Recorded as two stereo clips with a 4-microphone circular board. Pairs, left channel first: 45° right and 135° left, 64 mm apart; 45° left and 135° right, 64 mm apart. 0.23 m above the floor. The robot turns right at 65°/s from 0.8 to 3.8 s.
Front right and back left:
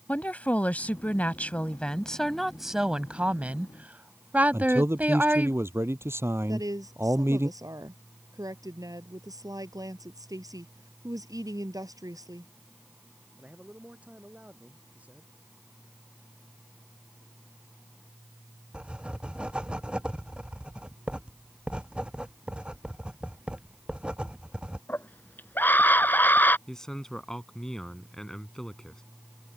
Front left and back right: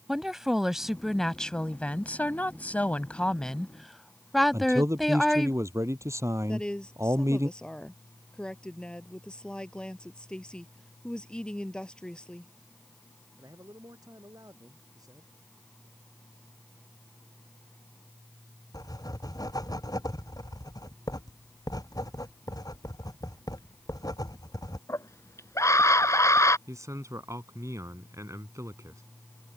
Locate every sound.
0.1 s a woman speaking: 60° right; by 5.5 s 135° left
4.5 s a man speaking: 175° right
6.5 s a woman speaking: 120° left
13.4 s a man speaking: 155° right
18.7 s writing: 60° left
24.9 s a scream: 10° left
26.7 s a man speaking: 125° right